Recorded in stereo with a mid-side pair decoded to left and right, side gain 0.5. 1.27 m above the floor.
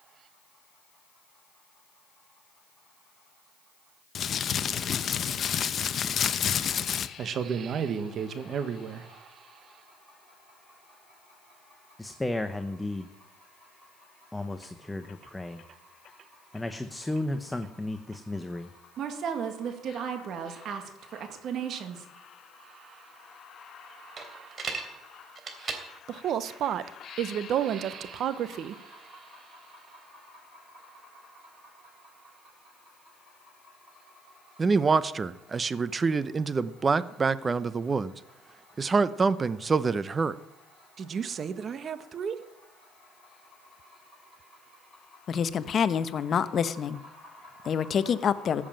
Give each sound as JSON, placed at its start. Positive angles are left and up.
{"t": 4.2, "sound": "crumpling", "azimuth_deg": 45, "distance_m": 0.8}
{"t": 7.2, "sound": "a man speaking", "azimuth_deg": -55, "distance_m": 1.4}
{"t": 12.0, "sound": "a man speaking", "azimuth_deg": 5, "distance_m": 1.0}
{"t": 19.0, "sound": "a woman speaking", "azimuth_deg": -60, "distance_m": 2.0}
{"t": 24.2, "sound": "a dropped coin", "azimuth_deg": -45, "distance_m": 3.0}
{"t": 26.1, "sound": "a woman speaking", "azimuth_deg": -65, "distance_m": 1.0}
{"t": 34.6, "sound": "a man speaking", "azimuth_deg": -30, "distance_m": 0.8}
{"t": 41.0, "sound": "a woman speaking", "azimuth_deg": -45, "distance_m": 1.1}
{"t": 45.3, "sound": "a woman speaking", "azimuth_deg": 45, "distance_m": 0.9}